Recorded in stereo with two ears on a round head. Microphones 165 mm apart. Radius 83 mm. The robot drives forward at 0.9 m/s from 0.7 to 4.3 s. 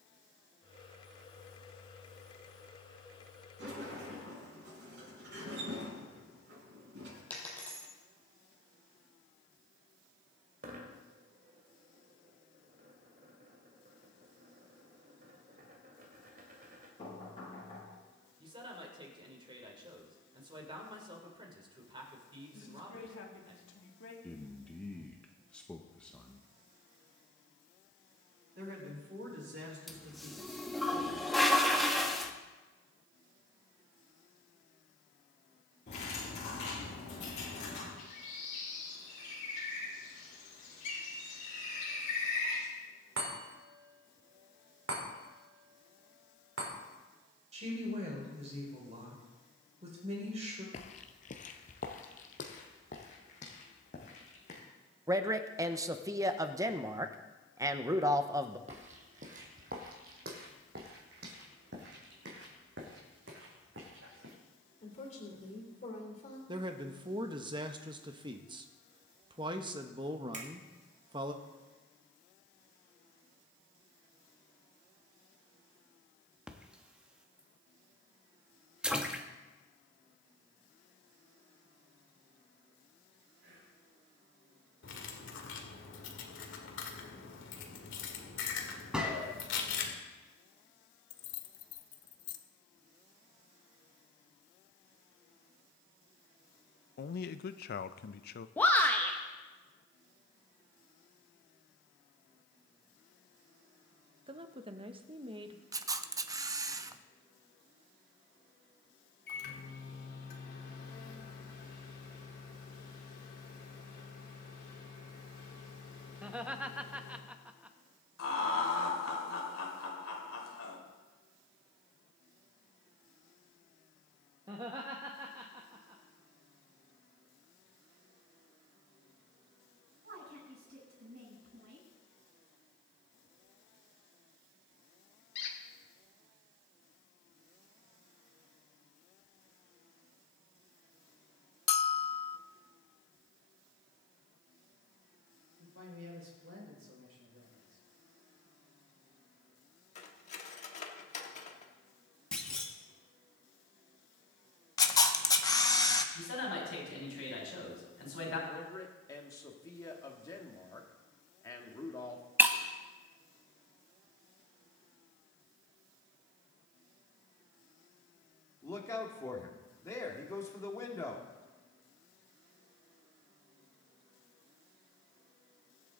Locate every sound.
3.6 s a sliding door: 75° right (ahead or behind), 6.5 m; by 7.2 s 70° right (ahead or behind), 7 m
7.3 s a dropped coin: 10° left (ahead or behind), 3.5 m
10.6 s a dropped coin: 50° right (ahead or behind), 2.5 m
17.0 s knocking: 25° left (ahead or behind), 8 m
18.4 s a man speaking: 25° right (ahead or behind), 3 m
22.5 s a woman speaking: 70° left (ahead or behind), 2.5 m
24.2 s a man speaking: 5° left (ahead or behind), 1.0 m
28.6 s a man speaking: 70° right (ahead or behind), 7.5 m
29.9 s a toilet flushing: centre (ahead or behind), 1.0 m
35.9 s cutlery clinking: 35° left (ahead or behind), 8.5 m
38.0 s a bird: 40° left (ahead or behind), 4 m
43.2 s a chime: 80° right, 4 m
47.5 s a woman speaking: 35° right (ahead or behind), 4 m
50.7 s footsteps: 35° left (ahead or behind), 1.2 m; by 54.6 s 40° left (ahead or behind), 4 m
55.1 s a man speaking: 20° right (ahead or behind), 0.8 m
58.7 s footsteps: 40° right (ahead or behind), 2.5 m; by 64.3 s 75° right (ahead or behind), 5 m
64.8 s a woman speaking: 40° left (ahead or behind), 3.5 m
66.5 s a man speaking: 25° right (ahead or behind), 1.0 m
70.3 s a finger snap: 40° right (ahead or behind), 2 m
76.5 s a splash: 5° right (ahead or behind), 1.1 m
83.4 s whispering: 80° right, 4 m
84.8 s cutlery clinking: 80° left, 2 m
88.9 s a gunshot: 5° right (ahead or behind), 2 m
91.1 s keys jangling: 70° left (ahead or behind), 0.9 m
97.0 s a man speaking: 55° left (ahead or behind), 0.5 m
98.6 s a shout: 10° left (ahead or behind), 0.8 m
104.3 s a woman speaking: 30° right (ahead or behind), 0.9 m
105.7 s a camera shutter: 20° right (ahead or behind), 0.6 m
109.3 s a microwave: 60° left (ahead or behind), 3.5 m
116.2 s laughter: 5° right (ahead or behind), 1.1 m
118.2 s laughter: 80° left, 3.5 m
124.5 s laughter: 20° right (ahead or behind), 1.1 m
130.0 s a woman speaking: 60° right (ahead or behind), 7 m
135.3 s a squeak: 70° left (ahead or behind), 2 m
141.7 s a bell: 35° left (ahead or behind), 0.6 m
145.6 s a man speaking: 80° right, 5 m
149.9 s cutlery clinking: 40° left (ahead or behind), 1.5 m
152.3 s a clunk: 5° left (ahead or behind), 1.8 m
154.8 s a camera shutter: 20° left (ahead or behind), 0.8 m
156.2 s a man speaking: 75° left (ahead or behind), 5.5 m
158.5 s a man speaking: 20° left (ahead or behind), 1.6 m
162.4 s breaking glass: 10° right (ahead or behind), 1.1 m
168.6 s a man speaking: 15° left (ahead or behind), 1.8 m